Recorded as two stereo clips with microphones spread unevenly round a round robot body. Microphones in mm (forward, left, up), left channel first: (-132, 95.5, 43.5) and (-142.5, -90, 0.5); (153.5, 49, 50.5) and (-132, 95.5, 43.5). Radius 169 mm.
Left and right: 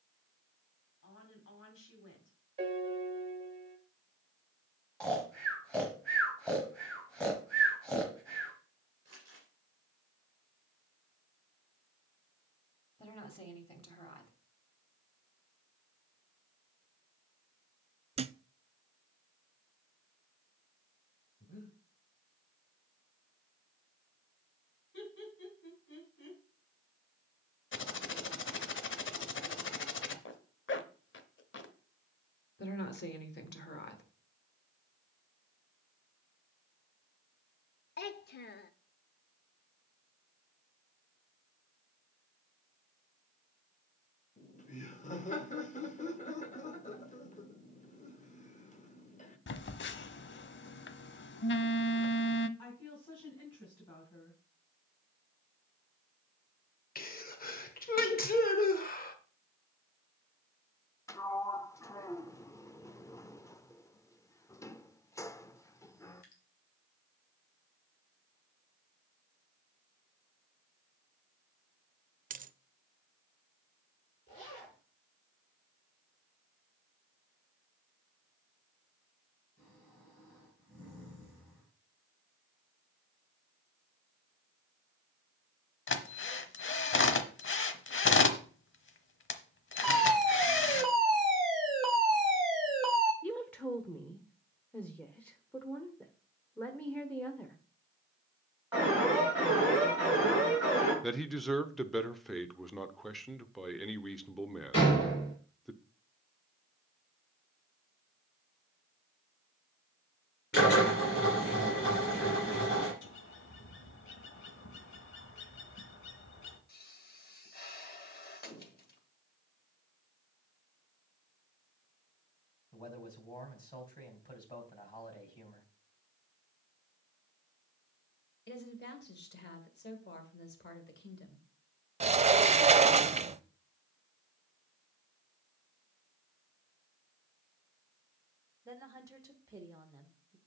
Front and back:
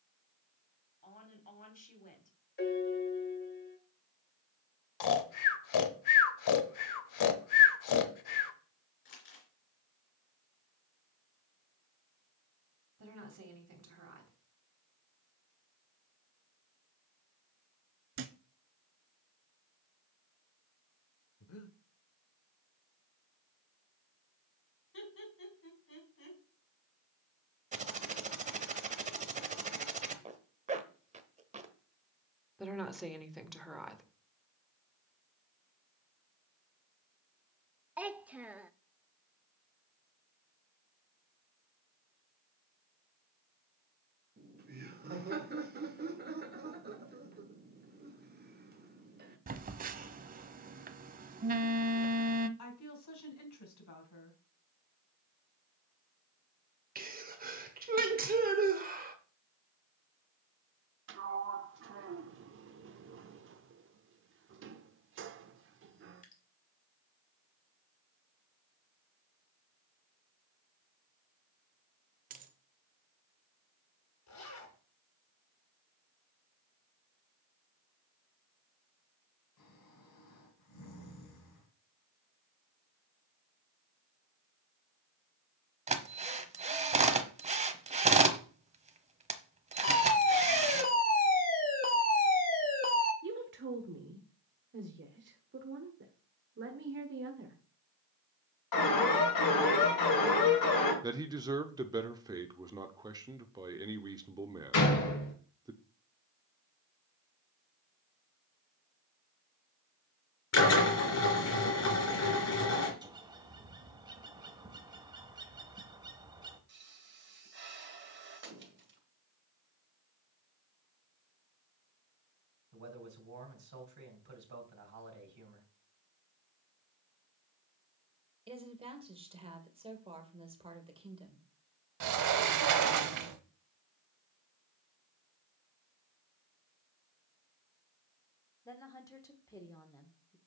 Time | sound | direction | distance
1.0 | a woman speaking | 55° left | 2.5 m
2.6 | a piano | 60° right | 1.3 m
5.0 | snoring | 5° right | 0.9 m
9.1 | crumpling | 20° right | 3 m
13.0 | a woman speaking | 150° left | 3 m
18.2 | a thud | 160° right | 0.6 m
21.4 | breathing | 25° left | 0.9 m
24.9 | laughter | 35° left | 4 m
27.7 | typing on a keyboard | 105° left | 1.0 m
30.2 | a zipper | 105° left | 1.1 m
32.6 | a woman speaking | 85° left | 1.5 m
38.0 | a child speaking | 90° left | 0.6 m
44.4 | laughter | 135° left | 1.3 m
49.5 | a phone buzzing | 105° left | 0.7 m
52.6 | a woman speaking | 10° left | 3.5 m
57.0 | a sneeze | 125° left | 1.8 m
61.1 | a sliding door | 170° left | 0.6 m
66.2 | dripping | 45° left | 1.9 m
72.3 | a dropped coin | 125° right | 0.6 m
74.3 | a zipper | 15° left | 5 m
79.6 | snoring | straight ahead | 3.5 m
85.9 | a drill | 105° left | 1.3 m
89.8 | a fire alarm | 25° right | 2.0 m
93.2 | a woman speaking | straight behind | 1.3 m
98.7 | an alarm | 15° right | 4.5 m
101.0 | a man speaking | 145° right | 0.8 m
104.7 | a door slam | 10° left | 3.5 m
110.5 | a drill | 25° left | 4 m
113.0 | a bird | 95° left | 2.0 m
116.7 | a pop | 125° left | 1.9 m
122.7 | a man speaking | 155° left | 3 m
128.5 | a woman speaking | 105° left | 2 m
132.0 | a sliding door | 155° right | 0.6 m
138.7 | a woman speaking | 80° right | 1.2 m